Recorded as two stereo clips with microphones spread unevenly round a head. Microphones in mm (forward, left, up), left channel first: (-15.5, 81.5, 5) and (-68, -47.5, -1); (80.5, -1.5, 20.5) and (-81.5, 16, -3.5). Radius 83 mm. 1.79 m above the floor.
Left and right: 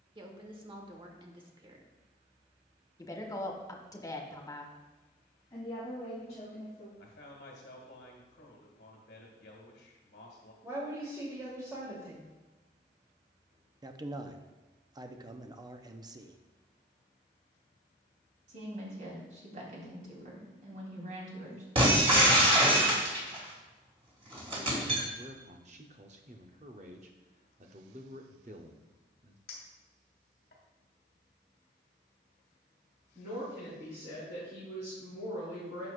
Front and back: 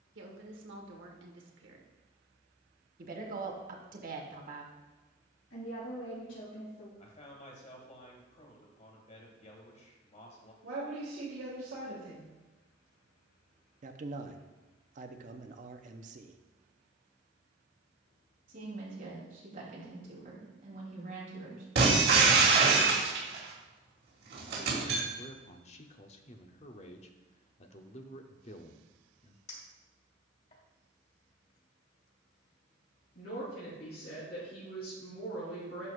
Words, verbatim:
He opened the small door and disappeared. You better go up, up to bed, Papa. And the other way you choke and float. I found myself lying prone upon a bed of yellowish, moss-like. Why would he see the other side of things? Chapter nine. I become an R M C. Seeing Mitya, she beckoned him to her, and when he ran to her, she... Whereupon she calls him in her rage a deliberate villain. Nor can it be said that he was morally brave.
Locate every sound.
0.1 s a woman speaking: 165° right, 1.6 m
3.0 s a woman speaking: 135° left, 1.4 m
5.5 s a woman speaking: straight ahead, 3 m
7.0 s a man speaking: 40° left, 2 m
10.6 s a woman speaking: straight behind, 2 m
13.8 s a man speaking: 160° right, 0.7 m
18.5 s a woman speaking: 140° right, 3.5 m
21.8 s breaking glass: 160° right, 3.5 m
25.2 s a man speaking: 60° right, 0.7 m
29.5 s a clink: 40° left, 2 m
33.1 s a woman speaking: 40° right, 3.5 m